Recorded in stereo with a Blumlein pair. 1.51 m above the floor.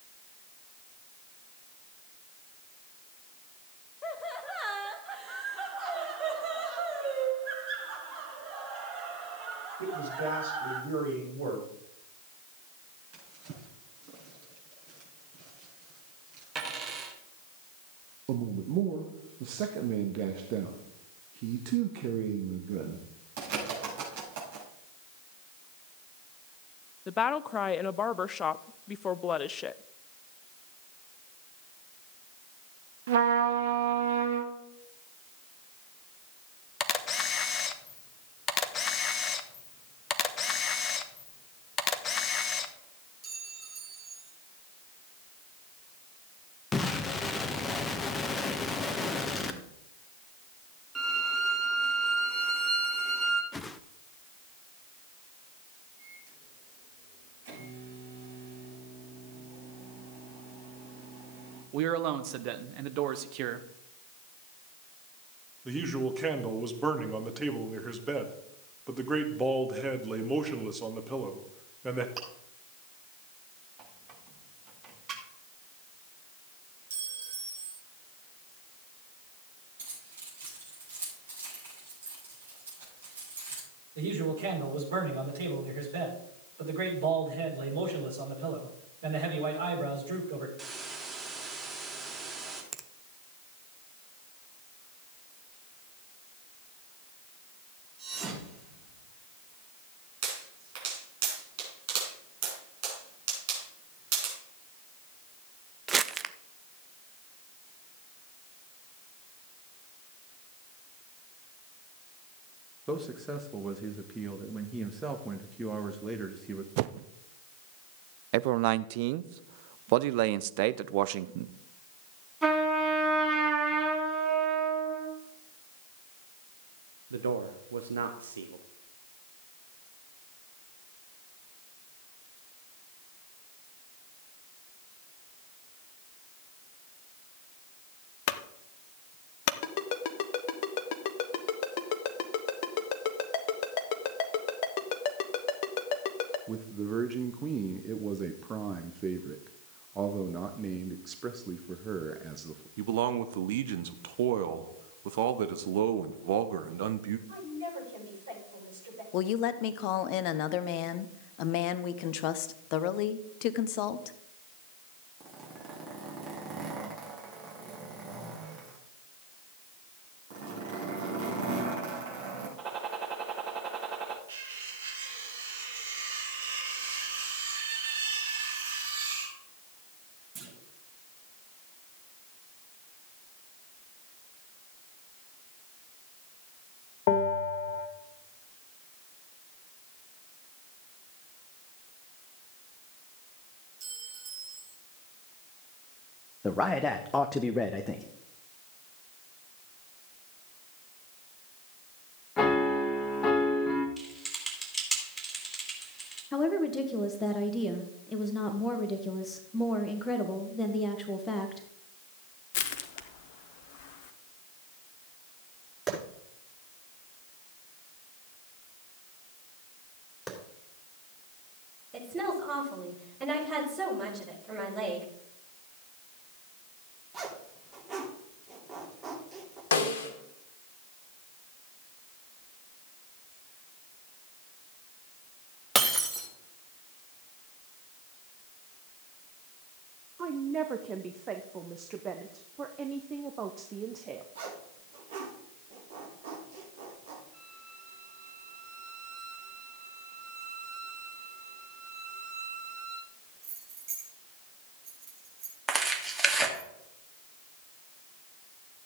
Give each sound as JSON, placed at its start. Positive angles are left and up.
{"t": 4.0, "sound": "laughter", "azimuth_deg": 25, "distance_m": 0.8}
{"t": 9.8, "sound": "a man speaking", "azimuth_deg": -65, "distance_m": 6.0}
{"t": 13.1, "sound": "a drawer", "azimuth_deg": -45, "distance_m": 6.0}
{"t": 16.6, "sound": "a dropped coin", "azimuth_deg": -25, "distance_m": 3.0}
{"t": 18.3, "sound": "a man speaking", "azimuth_deg": -45, "distance_m": 1.4}
{"t": 23.4, "sound": "a bird", "azimuth_deg": -55, "distance_m": 6.0}
{"t": 27.1, "sound": "a woman speaking", "azimuth_deg": 25, "distance_m": 0.5}
{"t": 33.1, "sound": "a trumpet", "azimuth_deg": -60, "distance_m": 1.3}
{"t": 36.8, "sound": "a camera shutter", "azimuth_deg": 25, "distance_m": 1.1}
{"t": 43.2, "sound": "a clink", "azimuth_deg": -25, "distance_m": 3.0}
{"t": 46.7, "sound": "an explosion", "azimuth_deg": 15, "distance_m": 1.3}
{"t": 51.0, "sound": "a violin", "azimuth_deg": -10, "distance_m": 3.0}
{"t": 53.5, "sound": "a whoosh", "azimuth_deg": 10, "distance_m": 0.7}
{"t": 56.0, "sound": "a microwave", "azimuth_deg": -65, "distance_m": 7.0}
{"t": 61.7, "sound": "a man speaking", "azimuth_deg": -40, "distance_m": 1.1}
{"t": 65.7, "sound": "a man speaking", "azimuth_deg": -15, "distance_m": 1.9}
{"t": 72.2, "sound": "chewing", "azimuth_deg": -15, "distance_m": 5.5}
{"t": 73.8, "sound": "a squeak", "azimuth_deg": -30, "distance_m": 2.5}
{"t": 76.9, "sound": "a clink", "azimuth_deg": -60, "distance_m": 2.5}
{"t": 79.8, "sound": "keys jangling", "azimuth_deg": -70, "distance_m": 7.0}
{"t": 84.0, "sound": "a man speaking", "azimuth_deg": -60, "distance_m": 6.0}
{"t": 90.6, "sound": "a hiss", "azimuth_deg": -10, "distance_m": 4.0}
{"t": 92.7, "sound": "a finger snap", "azimuth_deg": -15, "distance_m": 0.8}
{"t": 98.0, "sound": "a thud", "azimuth_deg": -30, "distance_m": 5.0}
{"t": 100.2, "sound": "a pop", "azimuth_deg": -50, "distance_m": 4.5}
{"t": 105.9, "sound": "crumpling", "azimuth_deg": -20, "distance_m": 0.6}
{"t": 112.9, "sound": "a man speaking", "azimuth_deg": -15, "distance_m": 1.5}
{"t": 116.8, "sound": "a whoosh", "azimuth_deg": -45, "distance_m": 0.5}
{"t": 118.3, "sound": "a man speaking", "azimuth_deg": -50, "distance_m": 0.5}
{"t": 122.4, "sound": "a trumpet", "azimuth_deg": -10, "distance_m": 4.5}
{"t": 127.1, "sound": "a man speaking", "azimuth_deg": -70, "distance_m": 0.7}
{"t": 138.3, "sound": "a clunk", "azimuth_deg": 45, "distance_m": 0.8}
{"t": 139.6, "sound": "a ringtone", "azimuth_deg": 45, "distance_m": 1.3}
{"t": 146.5, "sound": "a man speaking", "azimuth_deg": -25, "distance_m": 1.0}
{"t": 152.8, "sound": "a man speaking", "azimuth_deg": -55, "distance_m": 0.8}
{"t": 157.3, "sound": "a woman speaking", "azimuth_deg": -70, "distance_m": 8.0}
{"t": 159.1, "sound": "a woman speaking", "azimuth_deg": 45, "distance_m": 0.9}
{"t": 165.2, "sound": "a zipper", "azimuth_deg": -25, "distance_m": 3.5}
{"t": 170.3, "sound": "a zipper", "azimuth_deg": -55, "distance_m": 5.5}
{"t": 172.6, "sound": "a gunshot", "azimuth_deg": -35, "distance_m": 5.5}
{"t": 174.3, "sound": "cutlery clinking", "azimuth_deg": -65, "distance_m": 3.0}
{"t": 180.3, "sound": "a clunk", "azimuth_deg": -25, "distance_m": 6.5}
{"t": 187.1, "sound": "a bell", "azimuth_deg": 50, "distance_m": 2.0}
{"t": 193.8, "sound": "a clink", "azimuth_deg": -30, "distance_m": 4.0}
{"t": 196.4, "sound": "a man speaking", "azimuth_deg": 10, "distance_m": 0.9}
{"t": 202.4, "sound": "a piano", "azimuth_deg": 20, "distance_m": 1.9}
{"t": 204.0, "sound": "typing on a keyboard", "azimuth_deg": -5, "distance_m": 3.5}
{"t": 206.3, "sound": "a woman speaking", "azimuth_deg": 10, "distance_m": 1.6}
{"t": 212.5, "sound": "crushing", "azimuth_deg": 50, "distance_m": 1.1}
{"t": 215.9, "sound": "a clap", "azimuth_deg": -20, "distance_m": 5.0}
{"t": 220.3, "sound": "a clap", "azimuth_deg": 0, "distance_m": 3.0}
{"t": 221.9, "sound": "a woman speaking", "azimuth_deg": -25, "distance_m": 5.0}
{"t": 227.1, "sound": "a zipper", "azimuth_deg": -20, "distance_m": 3.5}
{"t": 229.7, "sound": "a snare drum", "azimuth_deg": 65, "distance_m": 2.0}
{"t": 235.8, "sound": "breaking glass", "azimuth_deg": -10, "distance_m": 3.5}
{"t": 240.2, "sound": "a woman speaking", "azimuth_deg": -25, "distance_m": 1.1}
{"t": 244.3, "sound": "a zipper", "azimuth_deg": -60, "distance_m": 3.0}
{"t": 247.3, "sound": "a violin", "azimuth_deg": -70, "distance_m": 7.5}
{"t": 253.4, "sound": "keys jangling", "azimuth_deg": -40, "distance_m": 4.5}
{"t": 255.7, "sound": "tearing paper", "azimuth_deg": -10, "distance_m": 2.0}